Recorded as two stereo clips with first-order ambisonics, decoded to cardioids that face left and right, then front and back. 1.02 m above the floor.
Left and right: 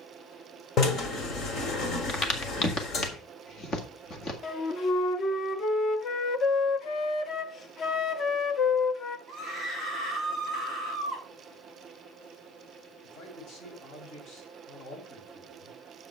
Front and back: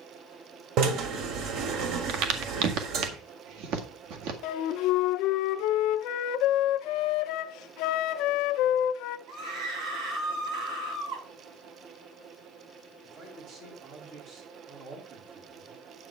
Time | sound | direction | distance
0.8 | a drill | 145° left | 1.7 m
2.1 | a crack | 155° left | 1.8 m
4.4 | a flute | 30° left | 0.8 m
9.3 | a scream | 155° left | 7 m
13.0 | a man speaking | 140° left | 7 m